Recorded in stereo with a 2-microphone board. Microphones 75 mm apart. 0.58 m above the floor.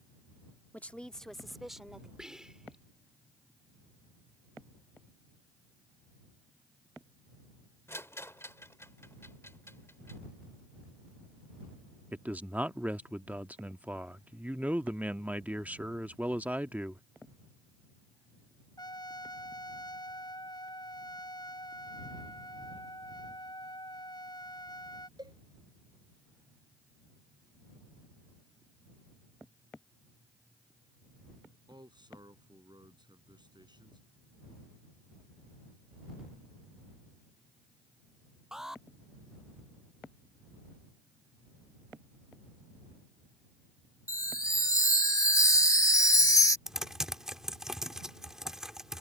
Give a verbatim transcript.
which leads to a suspicion that the... It does not rest with Dodson and Fogg. You know the men, my dear sir, as well as I do. All sorrowful roads have their stations.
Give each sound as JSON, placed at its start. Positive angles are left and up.
{"t": 0.7, "sound": "a woman speaking", "side_deg": 25}
{"t": 2.2, "sound": "whispering", "side_deg": -10}
{"t": 7.9, "sound": "a rattle", "side_deg": 35}
{"t": 12.1, "sound": "a man speaking", "side_deg": -20}
{"t": 18.8, "sound": "a trumpet", "side_deg": 65}
{"t": 25.2, "sound": "a cowbell", "side_deg": -65}
{"t": 31.7, "sound": "a man speaking", "side_deg": -80}
{"t": 38.5, "sound": "an alarm", "side_deg": -5}
{"t": 44.1, "sound": "a chime", "side_deg": 50}
{"t": 46.7, "sound": "typing on a keyboard", "side_deg": -5}